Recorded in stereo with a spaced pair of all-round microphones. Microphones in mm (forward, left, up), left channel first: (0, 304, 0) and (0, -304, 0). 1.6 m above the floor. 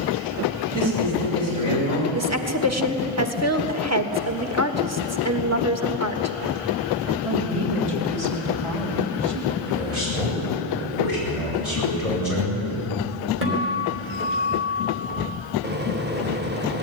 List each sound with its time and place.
0.7 s a man speaking: 55° right (ahead or behind), 8.5 m
2.1 s a woman speaking: 25° right (ahead or behind), 1.5 m
7.2 s a woman speaking: 60° right (ahead or behind), 3.5 m
9.7 s a man speaking: 90° right, 8 m
13.4 s a guitar: 20° right (ahead or behind), 4 m
15.6 s a microwave: 15° right (ahead or behind), 1.1 m